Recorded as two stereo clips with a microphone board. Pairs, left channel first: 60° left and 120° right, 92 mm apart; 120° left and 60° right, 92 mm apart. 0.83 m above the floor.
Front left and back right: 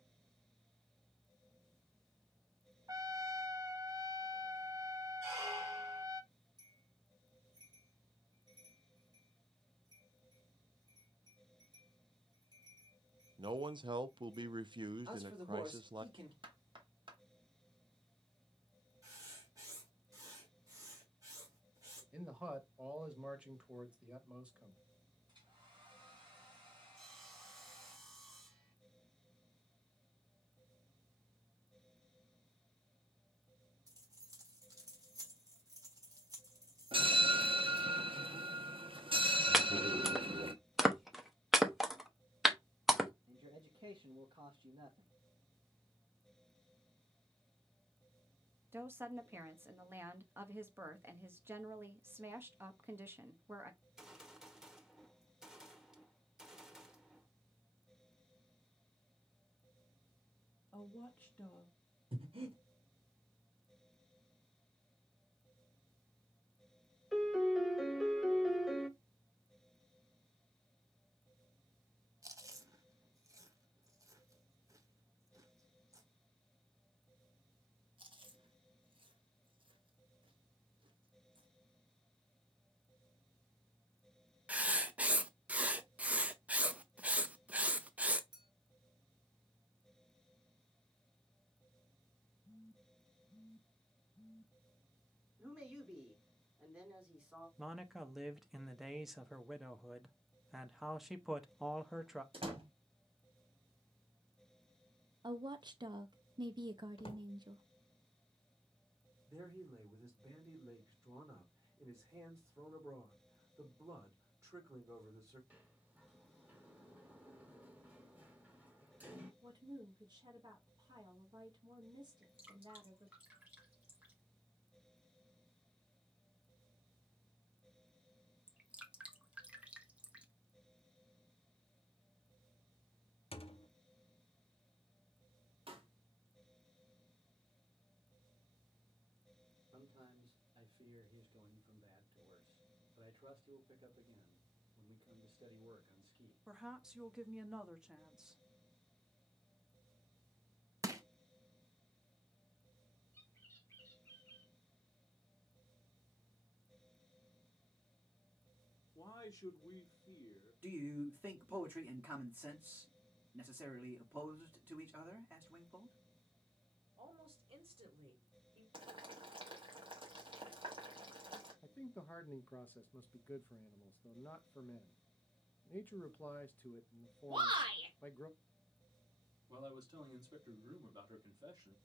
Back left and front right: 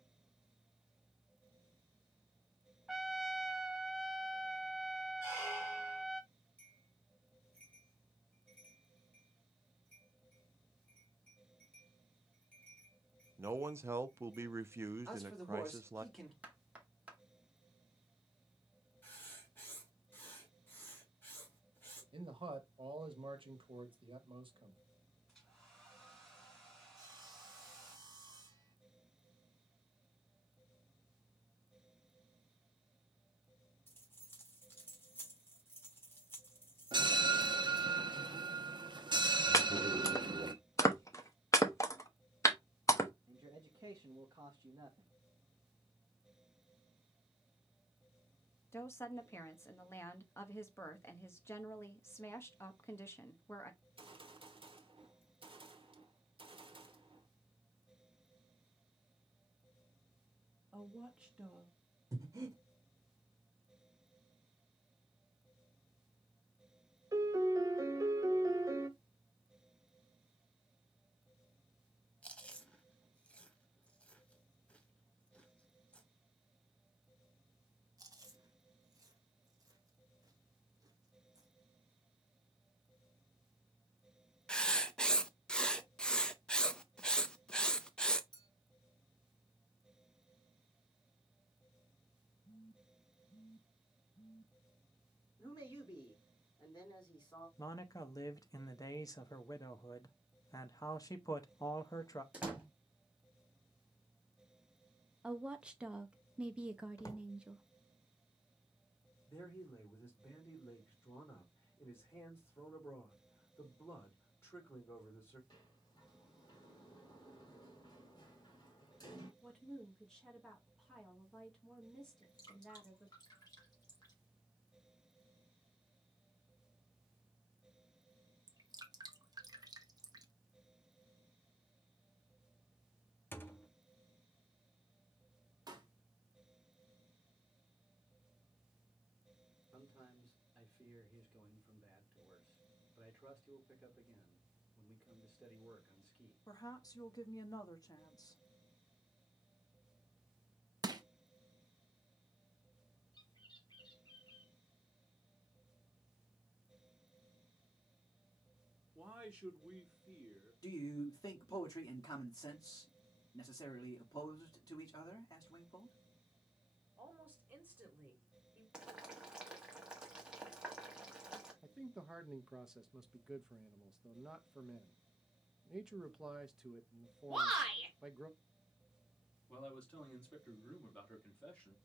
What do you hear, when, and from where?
2.9 s a trumpet: 145° right, 0.6 m
5.2 s a squeak: straight behind, 3.5 m
6.6 s a bell: 165° right, 2.0 m
13.4 s a man speaking: 115° right, 0.5 m
15.1 s a man speaking: 150° right, 1.9 m
16.4 s knocking: 130° right, 1.2 m
19.0 s writing: 175° right, 2 m
22.1 s a man speaking: 45° right, 1.3 m
25.3 s a hair dryer: 155° right, 3.5 m
27.0 s sawing: 30° right, 1.5 m
33.9 s keys jangling: 175° right, 1.6 m
36.9 s a bell: 95° right, 0.7 m
39.5 s chopping: 150° left, 0.7 m
43.3 s a man speaking: 110° right, 1.1 m
48.7 s a woman speaking: 175° left, 0.9 m
53.8 s a gunshot: 35° right, 1.0 m
60.7 s a woman speaking: 10° left, 1.0 m
62.1 s breathing: 115° right, 1.5 m
67.1 s a piano: 30° right, 0.7 m
72.2 s chewing: 165° right, 0.9 m
78.0 s chewing: 105° right, 1.1 m
84.5 s writing: 170° right, 0.6 m
88.3 s a clink: 165° left, 2.5 m
92.4 s a phone buzzing: 120° left, 1.1 m
95.4 s a man speaking: 170° left, 3.5 m
97.6 s a man speaking: 150° left, 0.7 m
102.3 s a door slam: 140° right, 2 m
105.2 s a woman speaking: 135° right, 0.6 m
107.0 s a drawer: 70° left, 0.8 m
109.3 s a man speaking: straight behind, 3.5 m
115.5 s a sliding door: 165° left, 1.6 m
119.4 s a woman speaking: 155° right, 1.7 m
122.1 s dripping: 165° left, 3 m
128.5 s dripping: 50° right, 0.8 m
133.3 s a thud: 50° left, 0.5 m
135.7 s a pop: 105° right, 1.2 m
139.7 s a man speaking: 155° right, 2.5 m
146.5 s a woman speaking: 155° left, 0.9 m
150.8 s crushing: 80° right, 0.7 m
153.1 s a bird: 120° left, 1.4 m
158.9 s a man speaking: 20° left, 1.0 m
160.6 s a man speaking: 170° left, 1.3 m
167.0 s a woman speaking: 135° right, 1.8 m
168.7 s boiling: 140° right, 1.3 m
171.6 s a man speaking: 15° left, 0.5 m
177.3 s a shout: 145° right, 1.5 m
179.5 s a man speaking: 165° right, 2.5 m